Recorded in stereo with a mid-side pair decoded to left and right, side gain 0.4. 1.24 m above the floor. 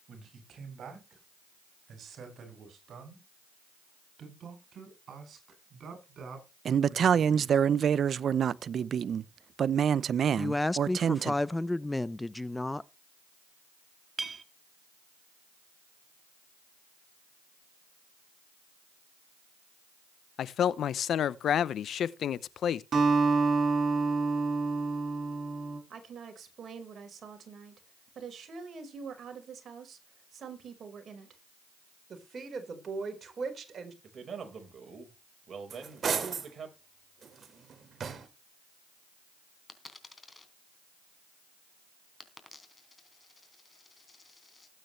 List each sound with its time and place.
0.1 s a man speaking: 60° right, 5.5 m
6.7 s a man speaking: 55° right, 0.7 m
10.4 s a woman speaking: 15° left, 0.6 m
14.2 s a clink: 30° right, 1.5 m
20.4 s a man speaking: 65° left, 0.8 m
22.9 s a guitar: 50° right, 9.5 m
25.9 s a woman speaking: 55° right, 5 m
32.1 s a woman speaking: 45° right, 5 m
34.0 s a man speaking: 50° right, 5 m
35.7 s cutlery clinking: 50° right, 2.5 m
39.7 s a dropped coin: 30° left, 3.5 m